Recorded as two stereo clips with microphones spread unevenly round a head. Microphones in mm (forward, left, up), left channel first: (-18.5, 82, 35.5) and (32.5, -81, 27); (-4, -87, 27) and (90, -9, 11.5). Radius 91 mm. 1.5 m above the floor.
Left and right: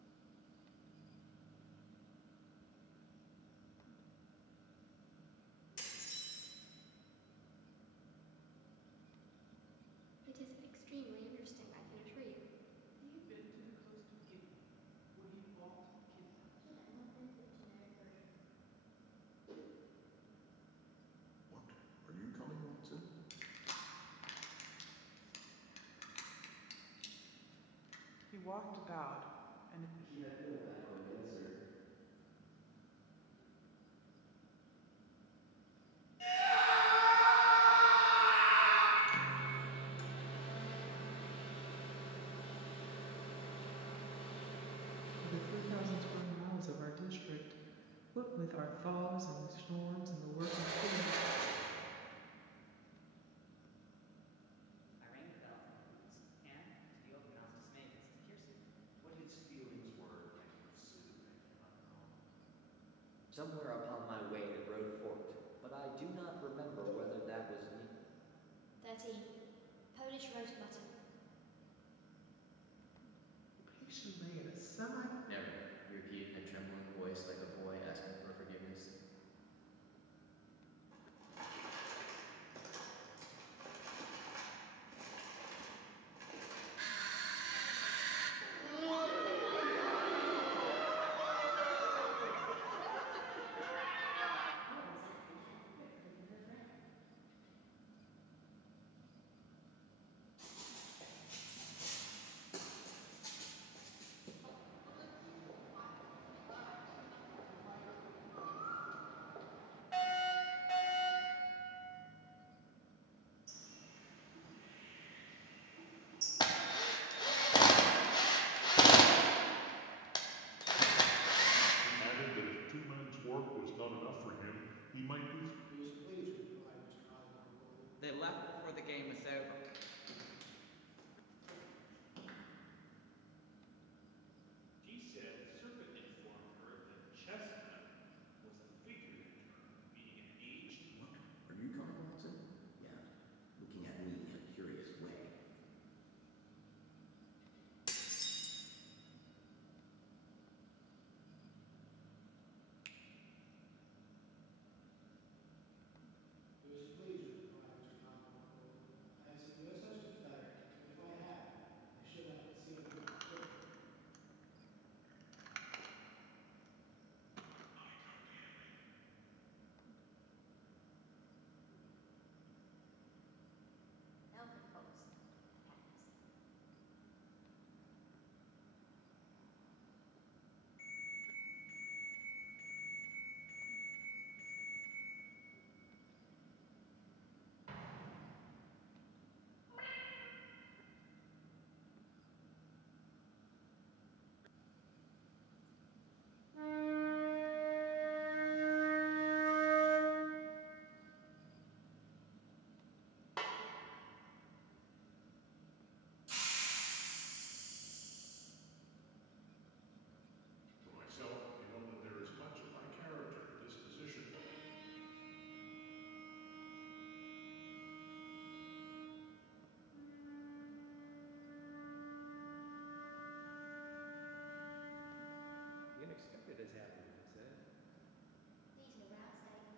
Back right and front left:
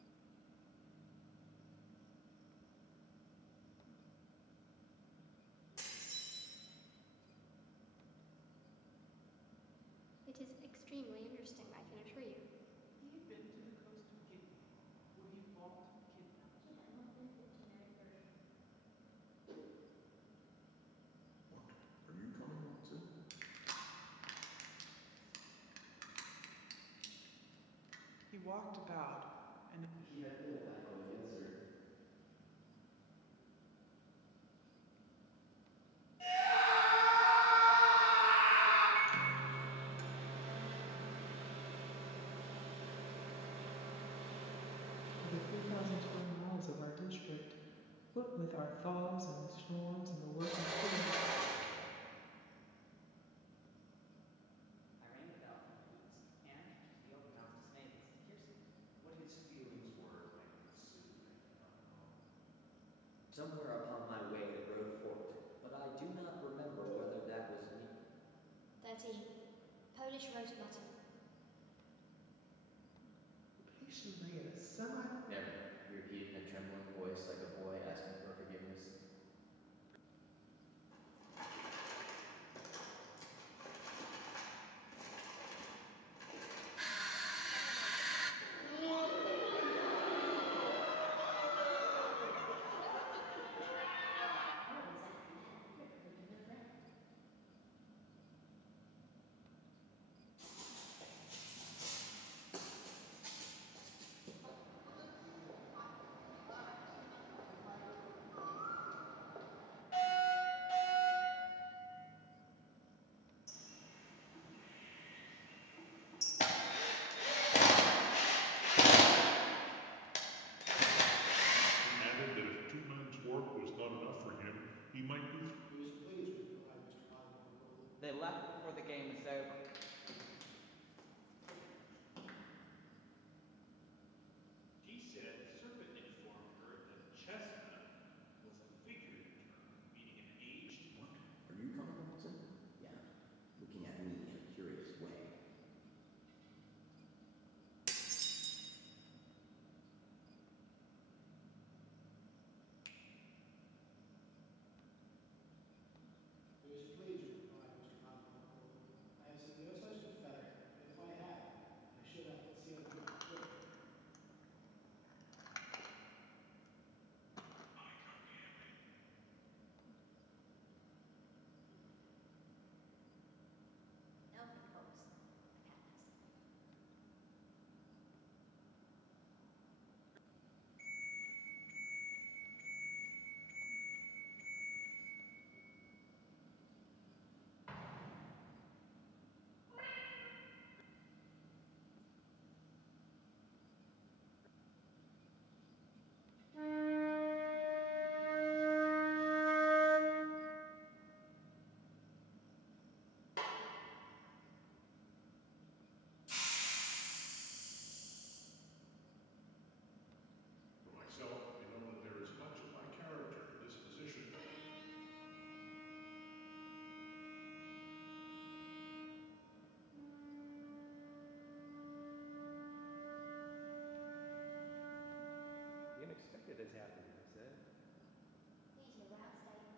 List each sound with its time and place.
5.8 s dishes clattering: 150° left, 2.5 m
10.3 s a woman speaking: 55° right, 1.1 m
13.0 s a woman speaking: 75° right, 2 m
16.6 s a woman speaking: 130° right, 2.5 m
19.5 s a whoosh: 10° right, 1.5 m
21.5 s a man speaking: 165° right, 0.9 m
23.3 s crushing: 55° left, 0.7 m
28.3 s a woman speaking: 30° left, 0.7 m
30.0 s a man speaking: 110° right, 3.5 m
36.2 s a scream: 160° left, 2.5 m
39.0 s a microwave: 70° left, 0.6 m
45.2 s a woman speaking: 105° right, 0.7 m
50.4 s a sliding door: 50° right, 2 m
55.0 s a man speaking: 155° left, 1.1 m
59.0 s a man speaking: 175° right, 3 m
63.3 s a man speaking: 155° right, 1.2 m
66.8 s a cowbell: 105° left, 2.5 m
68.8 s a woman speaking: 10° right, 1.2 m
73.6 s a woman speaking: 90° left, 1.3 m
75.3 s a man speaking: 125° left, 1.3 m
80.9 s a drawer: 140° right, 1.0 m
86.8 s crushing: 50° right, 0.7 m
88.4 s laughter: 165° right, 0.6 m
94.6 s a woman speaking: 85° right, 3 m
100.4 s running footsteps: 170° right, 3 m; by 104.3 s 50° left, 1.7 m
104.4 s a bird: 10° right, 1.0 m
109.9 s a fire alarm: 160° right, 3 m
113.5 s a bird: 75° right, 2.5 m
116.4 s a drill: 175° left, 0.7 m
121.8 s a man speaking: 40° left, 1.1 m
125.7 s a man speaking: 145° right, 3.5 m
128.0 s a woman speaking: 135° left, 0.7 m
129.6 s a crack: 80° right, 1.9 m
134.8 s a man speaking: 120° right, 2 m
141.0 s a man speaking: 120° left, 0.8 m
147.9 s dishes clattering: 50° left, 0.7 m
152.8 s a finger snap: 85° right, 0.7 m
156.6 s a man speaking: 60° right, 2 m
162.8 s crumpling: 75° right, 0.7 m
167.8 s whispering: 70° right, 2.5 m
174.3 s a woman speaking: 35° left, 1.2 m
180.8 s an alarm: 115° left, 2.5 m
187.7 s an explosion: 90° right, 1.3 m
189.7 s a cat meowing: 170° left, 2.5 m
196.5 s a flute: 60° right, 1.1 m
203.4 s a snare drum: 170° right, 1.1 m
206.3 s a hiss: 130° right, 3.5 m
210.8 s a man speaking: 130° right, 3 m
214.3 s a violin: 85° right, 0.7 m
219.9 s a flute: 105° left, 0.8 m
226.0 s a man speaking: 75° right, 0.5 m
228.8 s a woman speaking: 150° left, 1.6 m